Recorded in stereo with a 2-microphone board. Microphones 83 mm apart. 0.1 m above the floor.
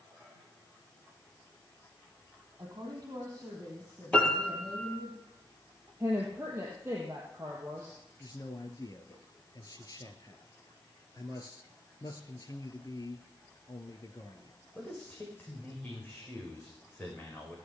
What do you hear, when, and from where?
2.6 s a woman speaking: 45° right (ahead or behind), 4 m
4.1 s a piano: 10° left (ahead or behind), 3 m
6.0 s a woman speaking: 25° right (ahead or behind), 3.5 m
8.2 s a man speaking: 45° left (ahead or behind), 1.8 m
14.8 s a man speaking: 15° left (ahead or behind), 6.5 m